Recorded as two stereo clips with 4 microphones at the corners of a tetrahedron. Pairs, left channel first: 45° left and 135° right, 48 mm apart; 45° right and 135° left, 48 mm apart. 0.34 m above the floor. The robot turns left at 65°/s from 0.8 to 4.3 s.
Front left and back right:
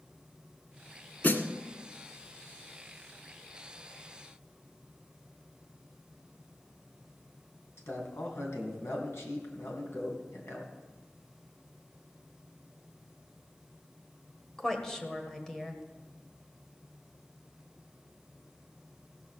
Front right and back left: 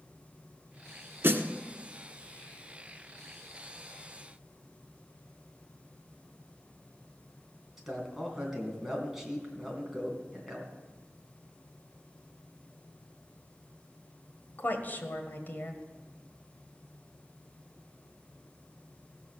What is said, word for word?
Stop all hunting of mountain sheep, mountain goat, and elk. Quite sure, my dear.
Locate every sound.
1.2 s a snare drum: 100° left, 1.3 m; by 1.5 s 85° left, 1.3 m
7.8 s a man speaking: 50° left, 3 m
14.6 s a woman speaking: 30° right, 1.6 m